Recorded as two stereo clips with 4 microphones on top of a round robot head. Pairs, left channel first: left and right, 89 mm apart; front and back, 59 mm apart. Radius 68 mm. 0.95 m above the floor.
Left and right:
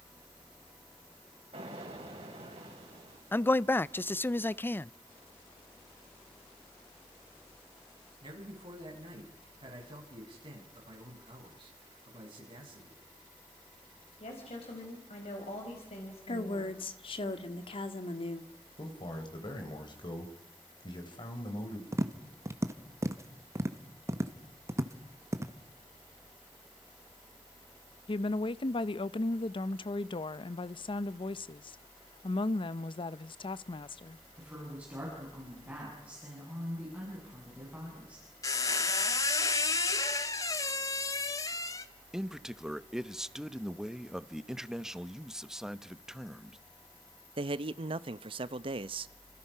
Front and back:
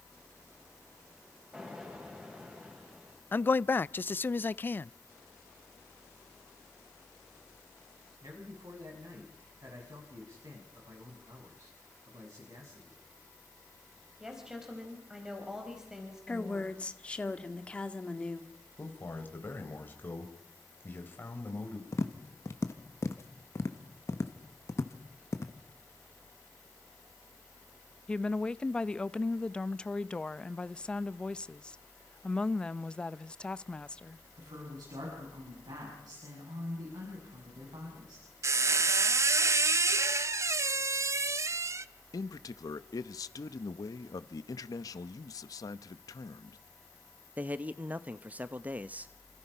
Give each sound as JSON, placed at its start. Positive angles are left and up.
{"t": 1.5, "sound": "an explosion", "azimuth_deg": -105, "distance_m": 7.0}
{"t": 3.3, "sound": "a man speaking", "azimuth_deg": 35, "distance_m": 0.6}
{"t": 8.2, "sound": "a man speaking", "azimuth_deg": -130, "distance_m": 7.0}
{"t": 14.2, "sound": "a woman speaking", "azimuth_deg": 100, "distance_m": 4.5}
{"t": 16.3, "sound": "a woman speaking", "azimuth_deg": 70, "distance_m": 1.8}
{"t": 18.8, "sound": "a man speaking", "azimuth_deg": 55, "distance_m": 4.0}
{"t": 21.9, "sound": "tapping", "azimuth_deg": -35, "distance_m": 1.6}
{"t": 28.1, "sound": "a woman speaking", "azimuth_deg": 75, "distance_m": 0.8}
{"t": 34.4, "sound": "a woman speaking", "azimuth_deg": -165, "distance_m": 7.5}
{"t": 38.4, "sound": "a squeak", "azimuth_deg": 155, "distance_m": 0.6}
{"t": 42.1, "sound": "a man speaking", "azimuth_deg": -5, "distance_m": 1.1}
{"t": 47.4, "sound": "a man speaking", "azimuth_deg": -110, "distance_m": 0.8}